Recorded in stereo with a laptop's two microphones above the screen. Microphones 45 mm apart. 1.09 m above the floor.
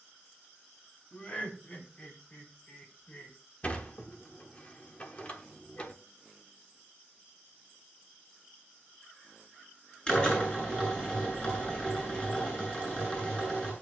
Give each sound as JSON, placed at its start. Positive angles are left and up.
{"t": 1.1, "sound": "laughter", "side_deg": 30, "distance_m": 2.5}
{"t": 3.6, "sound": "a sliding door", "side_deg": 30, "distance_m": 1.1}
{"t": 10.1, "sound": "a drill", "side_deg": 20, "distance_m": 7.5}